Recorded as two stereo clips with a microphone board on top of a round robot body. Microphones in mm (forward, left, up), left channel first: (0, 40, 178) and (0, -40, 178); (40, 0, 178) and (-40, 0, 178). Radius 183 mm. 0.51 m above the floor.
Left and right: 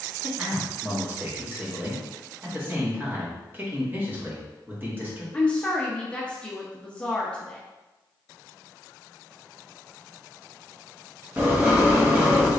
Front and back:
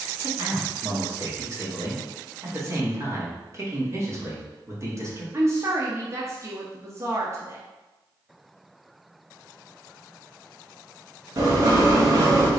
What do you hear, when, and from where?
0.2 s a man speaking: 145° right, 1.9 m
5.3 s a woman speaking: 160° left, 1.0 m
11.4 s writing: 150° right, 1.8 m